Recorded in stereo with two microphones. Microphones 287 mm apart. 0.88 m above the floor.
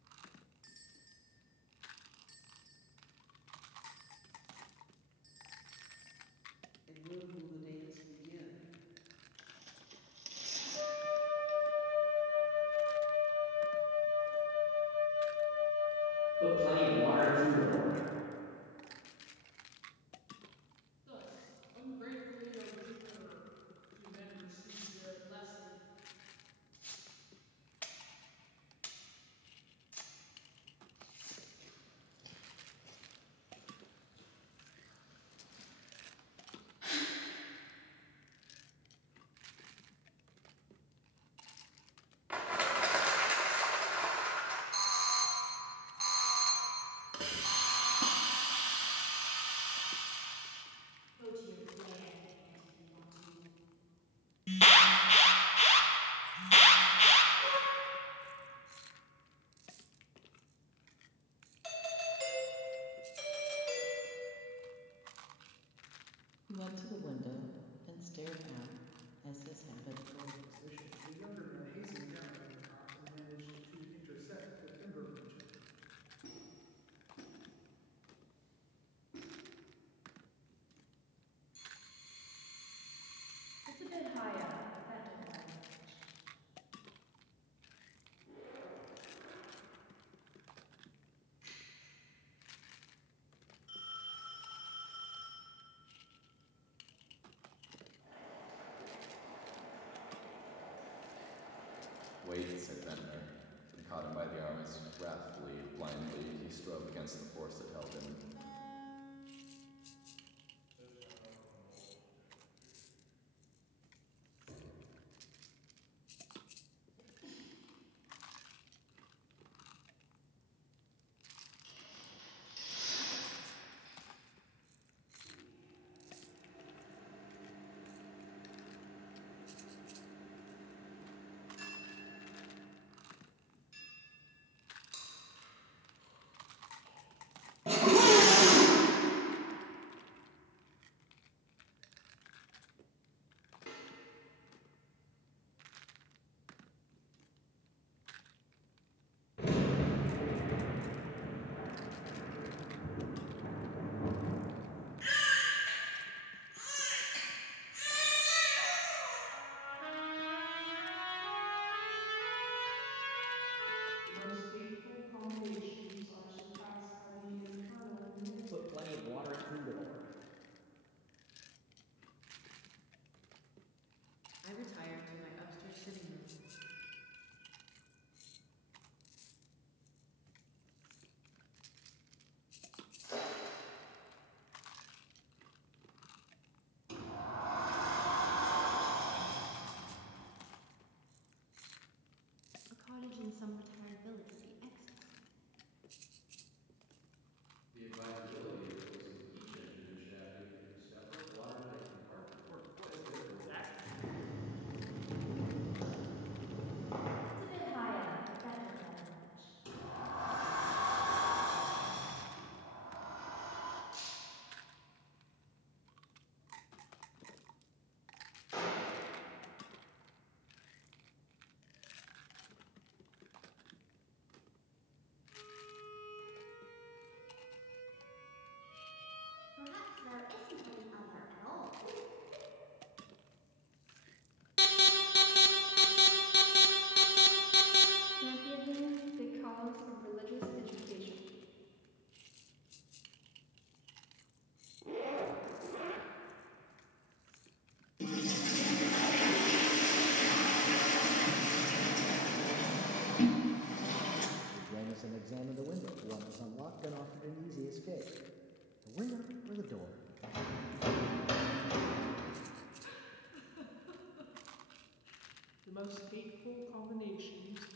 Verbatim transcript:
And when will the dance begin? Put plenty of water and food aboard. Thus, ungratefully a weaker do men receive their blessing. Go to your clan camp if you want to. He went to the window and stared out as his habit. Position, the younger man hastened down from the cot and managed to intercept the timber merchant. It's a bit high up. That don't bite. "Wait," said Ventnor, and caught him by the arms. Wrathfully, blindly, he strove against the force that held him. The most faithful accommodations are surpassed by the eternal humility. Put plenty of water and food aboard. I retired to my upstairs sitting room. A cottage in some retired village would be excellent. The advisability of closing each engine should have a separate watertight compartment or as therefore that's It's a bit high up. That don't bite much. Perhaps there isn't any other at all. Championing the cause of religious education. Jameson examined the window. One was unlocked and offered an easy escape. The window or the door? The most fateful combinations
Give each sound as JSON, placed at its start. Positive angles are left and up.
{"t": 0.6, "sound": "a bell", "side_deg": -40, "distance_m": 1.7}
{"t": 6.9, "sound": "a woman speaking", "side_deg": 30, "distance_m": 1.7}
{"t": 9.4, "sound": "tearing paper", "side_deg": -25, "distance_m": 0.5}
{"t": 10.7, "sound": "a flute", "side_deg": -20, "distance_m": 1.3}
{"t": 16.4, "sound": "a man speaking", "side_deg": -60, "distance_m": 3.0}
{"t": 21.1, "sound": "a woman speaking", "side_deg": -50, "distance_m": 2.5}
{"t": 24.7, "sound": "tearing paper", "side_deg": 5, "distance_m": 0.6}
{"t": 31.5, "sound": "footsteps", "side_deg": -40, "distance_m": 1.1}
{"t": 36.8, "sound": "a gasp", "side_deg": 50, "distance_m": 2.0}
{"t": 42.3, "sound": "crushing", "side_deg": -5, "distance_m": 0.8}
{"t": 44.7, "sound": "a doorbell", "side_deg": -35, "distance_m": 0.9}
{"t": 47.1, "sound": "a hiss", "side_deg": -50, "distance_m": 0.6}
{"t": 51.2, "sound": "a woman speaking", "side_deg": 60, "distance_m": 3.0}
{"t": 54.5, "sound": "an alarm", "side_deg": 25, "distance_m": 0.6}
{"t": 57.4, "sound": "a violin", "side_deg": -25, "distance_m": 0.9}
{"t": 61.6, "sound": "a doorbell", "side_deg": 0, "distance_m": 2.5}
{"t": 66.5, "sound": "a woman speaking", "side_deg": 20, "distance_m": 1.0}
{"t": 70.1, "sound": "a man speaking", "side_deg": -55, "distance_m": 2.0}
{"t": 76.2, "sound": "a squeak", "side_deg": 80, "distance_m": 3.5}
{"t": 81.5, "sound": "a dropped coin", "side_deg": 20, "distance_m": 3.5}
{"t": 83.7, "sound": "a woman speaking", "side_deg": -35, "distance_m": 1.5}
{"t": 88.2, "sound": "a zipper", "side_deg": 45, "distance_m": 1.9}
{"t": 91.4, "sound": "keys jangling", "side_deg": 25, "distance_m": 1.8}
{"t": 93.7, "sound": "a phone ringing", "side_deg": 40, "distance_m": 1.9}
{"t": 98.0, "sound": "boiling", "side_deg": -55, "distance_m": 3.5}
{"t": 102.2, "sound": "a man speaking", "side_deg": -15, "distance_m": 1.1}
{"t": 108.3, "sound": "a guitar", "side_deg": 45, "distance_m": 3.0}
{"t": 110.8, "sound": "hammering", "side_deg": -60, "distance_m": 3.5}
{"t": 117.0, "sound": "a sneeze", "side_deg": 15, "distance_m": 2.5}
{"t": 121.6, "sound": "tearing paper", "side_deg": 65, "distance_m": 3.5}
{"t": 125.2, "sound": "a microwave", "side_deg": -40, "distance_m": 2.5}
{"t": 131.6, "sound": "a clink", "side_deg": -65, "distance_m": 3.5}
{"t": 134.9, "sound": "chewing", "side_deg": -35, "distance_m": 2.5}
{"t": 137.7, "sound": "a scream", "side_deg": -20, "distance_m": 0.8}
{"t": 143.7, "sound": "a snare drum", "side_deg": 85, "distance_m": 1.5}
{"t": 149.4, "sound": "a crack", "side_deg": 35, "distance_m": 1.2}
{"t": 155.0, "sound": "a baby crying", "side_deg": 10, "distance_m": 2.5}
{"t": 159.3, "sound": "a trumpet", "side_deg": 55, "distance_m": 2.5}
{"t": 164.1, "sound": "a woman speaking", "side_deg": 70, "distance_m": 1.5}
{"t": 168.5, "sound": "a man speaking", "side_deg": -20, "distance_m": 0.7}
{"t": 174.4, "sound": "a woman speaking", "side_deg": 35, "distance_m": 1.2}
{"t": 176.4, "sound": "a cat meowing", "side_deg": -5, "distance_m": 1.1}
{"t": 182.9, "sound": "breaking glass", "side_deg": 10, "distance_m": 2.0}
{"t": 186.9, "sound": "a sliding door", "side_deg": -70, "distance_m": 0.7}
{"t": 192.7, "sound": "a woman speaking", "side_deg": -55, "distance_m": 0.8}
{"t": 197.7, "sound": "a man speaking", "side_deg": -75, "distance_m": 3.5}
{"t": 202.5, "sound": "a man speaking", "side_deg": -55, "distance_m": 1.0}
{"t": 203.8, "sound": "boiling", "side_deg": 20, "distance_m": 1.8}
{"t": 207.3, "sound": "a woman speaking", "side_deg": 10, "distance_m": 3.0}
{"t": 209.7, "sound": "a sliding door", "side_deg": 55, "distance_m": 0.9}
{"t": 212.4, "sound": "a sliding door", "side_deg": -65, "distance_m": 0.8}
{"t": 213.9, "sound": "a crack", "side_deg": -15, "distance_m": 3.5}
{"t": 218.5, "sound": "a gunshot", "side_deg": 15, "distance_m": 1.7}
{"t": 225.3, "sound": "a violin", "side_deg": 75, "distance_m": 3.0}
{"t": 229.6, "sound": "a woman speaking", "side_deg": -50, "distance_m": 1.4}
{"t": 231.8, "sound": "laughter", "side_deg": -85, "distance_m": 3.0}
{"t": 234.6, "sound": "an alarm", "side_deg": 35, "distance_m": 0.7}
{"t": 238.2, "sound": "a woman speaking", "side_deg": 5, "distance_m": 1.3}
{"t": 240.4, "sound": "a guitar", "side_deg": -5, "distance_m": 0.6}
{"t": 244.8, "sound": "a zipper", "side_deg": -25, "distance_m": 0.6}
{"t": 248.0, "sound": "a toilet flushing", "side_deg": 25, "distance_m": 0.6}
{"t": 254.4, "sound": "a man speaking", "side_deg": -15, "distance_m": 0.5}
{"t": 260.2, "sound": "a rattle", "side_deg": 20, "distance_m": 1.4}
{"t": 262.8, "sound": "a giggle", "side_deg": 70, "distance_m": 0.9}
{"t": 265.7, "sound": "a woman speaking", "side_deg": 55, "distance_m": 0.8}